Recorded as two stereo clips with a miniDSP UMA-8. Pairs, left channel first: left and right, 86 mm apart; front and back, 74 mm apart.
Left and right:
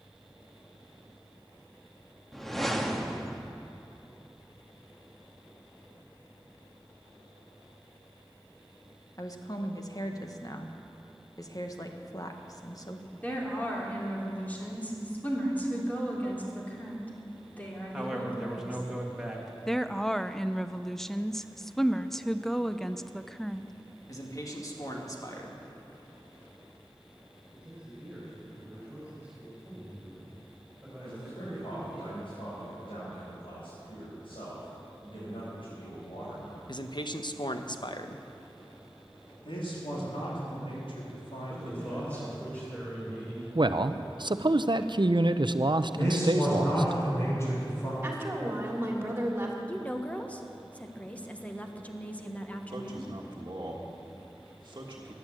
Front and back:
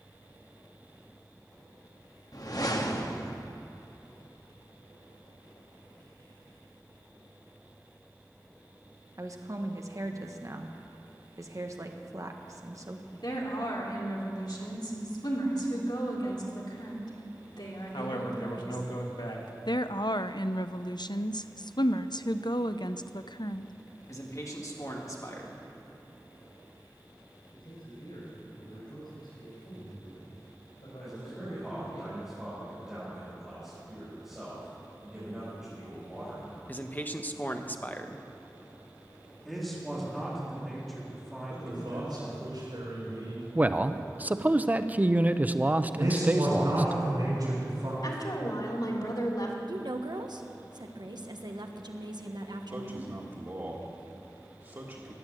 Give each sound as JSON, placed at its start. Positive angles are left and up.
{"t": 2.3, "sound": "a whoosh", "azimuth_deg": 0, "distance_m": 1.1}
{"t": 9.2, "sound": "a woman speaking", "azimuth_deg": 135, "distance_m": 1.3}
{"t": 13.2, "sound": "a woman speaking", "azimuth_deg": 20, "distance_m": 3.0}
{"t": 17.9, "sound": "a man speaking", "azimuth_deg": -10, "distance_m": 2.0}
{"t": 19.7, "sound": "a woman speaking", "azimuth_deg": 5, "distance_m": 0.5}
{"t": 24.1, "sound": "a man speaking", "azimuth_deg": 40, "distance_m": 2.0}
{"t": 27.5, "sound": "a man speaking", "azimuth_deg": -15, "distance_m": 5.5}
{"t": 31.0, "sound": "a man speaking", "azimuth_deg": 100, "distance_m": 6.5}
{"t": 36.7, "sound": "a man speaking", "azimuth_deg": 65, "distance_m": 0.9}
{"t": 39.5, "sound": "a man speaking", "azimuth_deg": 85, "distance_m": 3.5}
{"t": 41.5, "sound": "a man speaking", "azimuth_deg": 160, "distance_m": 7.0}
{"t": 43.5, "sound": "a man speaking", "azimuth_deg": -115, "distance_m": 0.5}
{"t": 46.0, "sound": "a man speaking", "azimuth_deg": 150, "distance_m": 7.0}
{"t": 48.0, "sound": "a woman speaking", "azimuth_deg": -25, "distance_m": 3.0}
{"t": 49.7, "sound": "a woman speaking", "azimuth_deg": 165, "distance_m": 1.3}
{"t": 52.7, "sound": "a man speaking", "azimuth_deg": -130, "distance_m": 1.5}